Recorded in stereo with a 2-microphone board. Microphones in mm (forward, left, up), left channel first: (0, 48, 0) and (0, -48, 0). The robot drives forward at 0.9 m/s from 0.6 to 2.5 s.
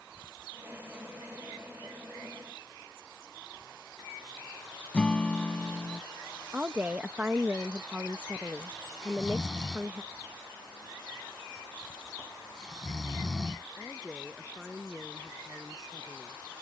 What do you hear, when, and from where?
4.9 s a guitar: 10° left (ahead or behind)
6.5 s a woman speaking: 15° right (ahead or behind)
9.0 s snoring: centre (ahead or behind)
13.8 s a woman speaking: centre (ahead or behind)